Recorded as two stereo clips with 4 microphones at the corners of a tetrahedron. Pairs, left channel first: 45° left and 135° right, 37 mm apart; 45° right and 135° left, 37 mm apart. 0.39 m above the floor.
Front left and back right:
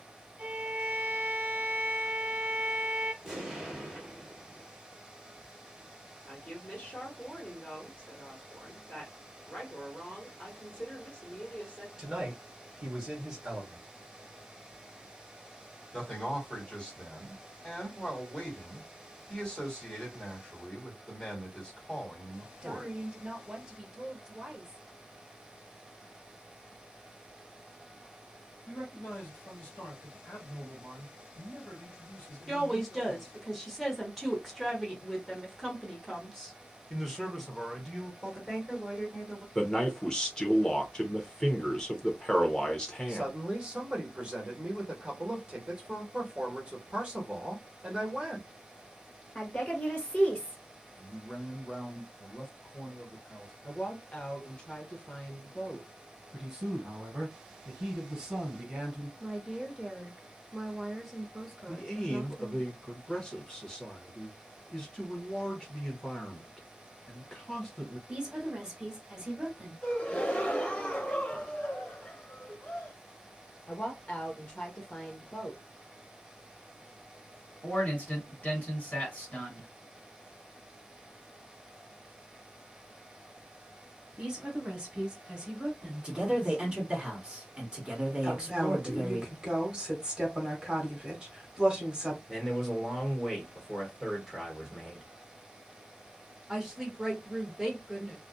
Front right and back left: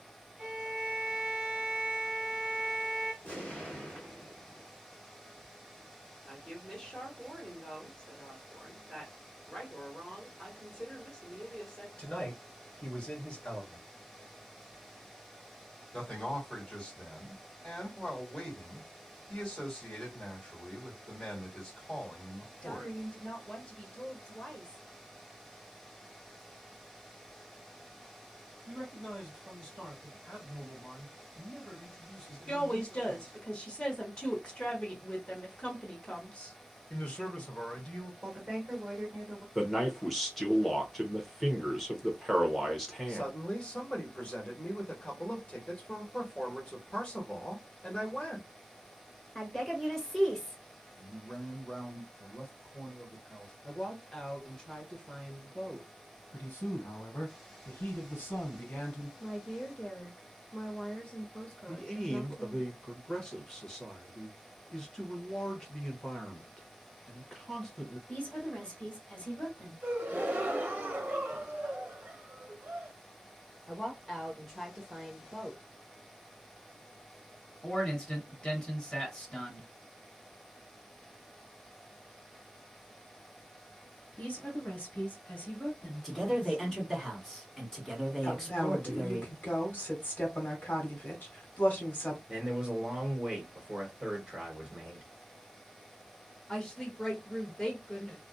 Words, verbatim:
I give Miss Sharp warning, though, said Osborne, that, right or wrong, I consider Miss Amelia said... Tonight, he was in his element. Nothing offered just then, and while waiting, he associated naturally with the men at his calling in the court. Dorian did not want to be told twice. He recognized from the start that the abnormal one never introduces... He always does, because she says I'm too extravagant with them if company comes. In the service of our ideal... While the banker loitered near the... The knife was still locked in the fingers of the paralyzed hand. Suddenly, somebody presented me with a couple of tickets for a performance of Parsifal, and I went. I beg of you to cease. We ran round the left corner of the house. I walked out and tried to find the boat. Pretty soon, however, the heat of the sun began to... My dear Derek, my wires and postcards... The aim of a progressive society is to enlarge the environment and constantly... These are the recipes as he wrote them. I walked out and tried to find the boat. For an instant, Denton sat stunned. These are the recipes as he wrote them. Together they entered the house, and together they How explored the very... You could go, said Stepan Arkadyevitch, blushing sub... Then there was a long wait before a third try was made. I sleep right through, thank goodness.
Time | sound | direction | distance
0.4 | a violin | 160° right | 0.5 m
3.2 | an explosion | 55° right | 1.8 m
6.3 | a woman speaking | 25° left | 1.6 m
12.0 | a man speaking | 60° right | 0.9 m
15.9 | a man speaking | 15° left | 1.6 m
22.6 | a woman speaking | 65° right | 1.0 m
28.7 | a man speaking | 55° left | 1.5 m
32.5 | a woman speaking | 30° right | 1.1 m
36.9 | a man speaking | 45° right | 0.9 m
38.2 | a woman speaking | 110° left | 1.3 m
39.5 | a man speaking | 35° left | 0.8 m
43.1 | a man speaking | 90° right | 1.1 m
49.4 | a woman speaking | 25° left | 1.2 m
51.0 | a man speaking | straight ahead | 1.0 m
53.6 | a woman speaking | 20° left | 0.9 m
56.3 | a man speaking | 60° right | 1.5 m
59.2 | a woman speaking | 50° right | 1.0 m
61.7 | a man speaking | 5° left | 1.0 m
68.1 | a woman speaking | 70° right | 1.4 m
69.8 | a gasp | 100° left | 0.6 m
73.7 | a woman speaking | 45° left | 1.0 m
77.6 | a man speaking | 10° left | 1.6 m
84.2 | a woman speaking | 65° right | 1.5 m
86.0 | a man speaking | 115° right | 1.1 m
88.2 | a woman speaking | 70° right | 1.4 m
92.3 | a man speaking | 140° left | 1.2 m
96.5 | a woman speaking | 65° right | 1.0 m